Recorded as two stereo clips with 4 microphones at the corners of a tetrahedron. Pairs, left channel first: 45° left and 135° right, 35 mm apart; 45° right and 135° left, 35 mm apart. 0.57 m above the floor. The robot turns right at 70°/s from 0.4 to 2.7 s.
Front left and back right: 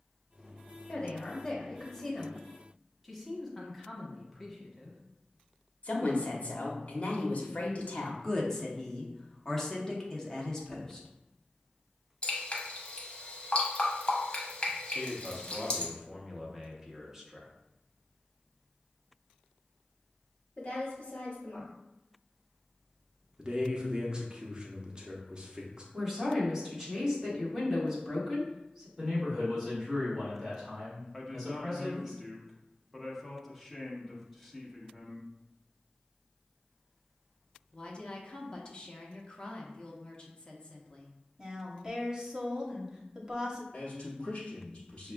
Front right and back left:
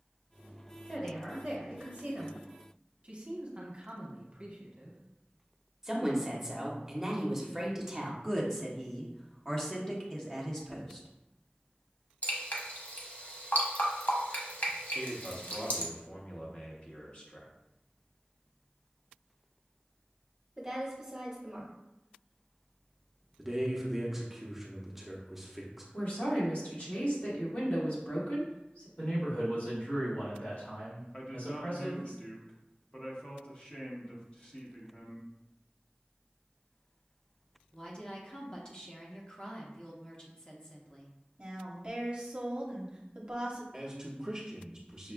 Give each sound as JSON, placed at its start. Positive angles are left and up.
{"t": 0.9, "sound": "a woman speaking", "azimuth_deg": 25, "distance_m": 0.9}
{"t": 3.0, "sound": "a man speaking", "azimuth_deg": 135, "distance_m": 0.9}
{"t": 5.8, "sound": "a woman speaking", "azimuth_deg": 55, "distance_m": 0.9}
{"t": 8.2, "sound": "a woman speaking", "azimuth_deg": 5, "distance_m": 0.8}
{"t": 12.2, "sound": "dripping", "azimuth_deg": -10, "distance_m": 0.7}
{"t": 14.9, "sound": "a man speaking", "azimuth_deg": -65, "distance_m": 0.7}
{"t": 20.6, "sound": "a woman speaking", "azimuth_deg": 65, "distance_m": 1.1}
{"t": 23.4, "sound": "a man speaking", "azimuth_deg": -150, "distance_m": 0.6}
{"t": 25.9, "sound": "a woman speaking", "azimuth_deg": -65, "distance_m": 1.5}
{"t": 29.0, "sound": "a man speaking", "azimuth_deg": -45, "distance_m": 1.8}
{"t": 31.1, "sound": "a man speaking", "azimuth_deg": -40, "distance_m": 0.8}
{"t": 37.7, "sound": "a woman speaking", "azimuth_deg": 10, "distance_m": 0.8}
{"t": 41.4, "sound": "a woman speaking", "azimuth_deg": 170, "distance_m": 0.8}
{"t": 43.7, "sound": "a man speaking", "azimuth_deg": 85, "distance_m": 1.1}